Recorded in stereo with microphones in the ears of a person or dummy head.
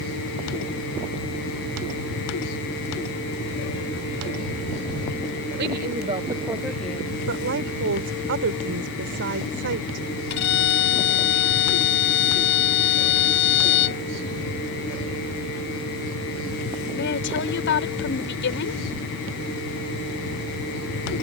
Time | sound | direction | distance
5.6 | a woman speaking | 60° right (ahead or behind) | ?
7.3 | a woman speaking | 70° right (ahead or behind) | ?
10.3 | a violin | 65° left (ahead or behind) | ?
16.9 | a woman speaking | 70° left (ahead or behind) | ?